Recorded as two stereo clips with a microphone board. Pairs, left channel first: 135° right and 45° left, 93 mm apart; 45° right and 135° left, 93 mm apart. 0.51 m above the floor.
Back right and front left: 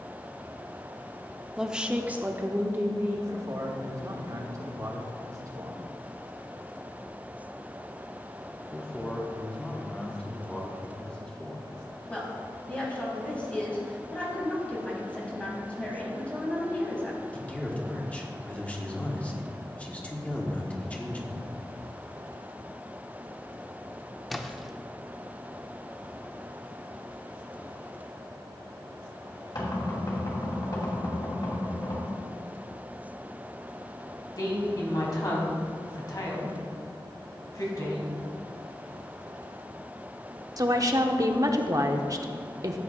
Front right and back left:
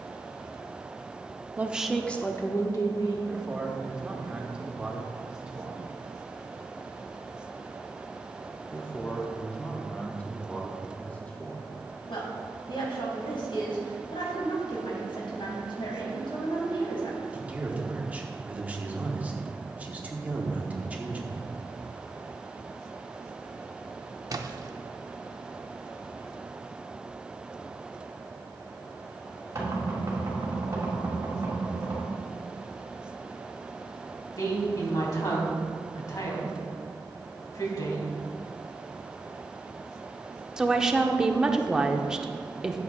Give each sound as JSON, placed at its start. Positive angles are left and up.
{"t": 1.6, "sound": "a woman speaking", "azimuth_deg": 120, "distance_m": 0.6}
{"t": 3.3, "sound": "a man speaking", "azimuth_deg": 60, "distance_m": 1.4}
{"t": 8.7, "sound": "a man speaking", "azimuth_deg": -85, "distance_m": 1.1}
{"t": 12.1, "sound": "a woman speaking", "azimuth_deg": -60, "distance_m": 3.5}
{"t": 17.3, "sound": "a man speaking", "azimuth_deg": 180, "distance_m": 1.2}
{"t": 24.3, "sound": "a splash", "azimuth_deg": 135, "distance_m": 0.6}
{"t": 29.6, "sound": "knocking", "azimuth_deg": -170, "distance_m": 2.5}
{"t": 34.4, "sound": "a woman speaking", "azimuth_deg": -90, "distance_m": 3.0}
{"t": 40.6, "sound": "a woman speaking", "azimuth_deg": 60, "distance_m": 0.8}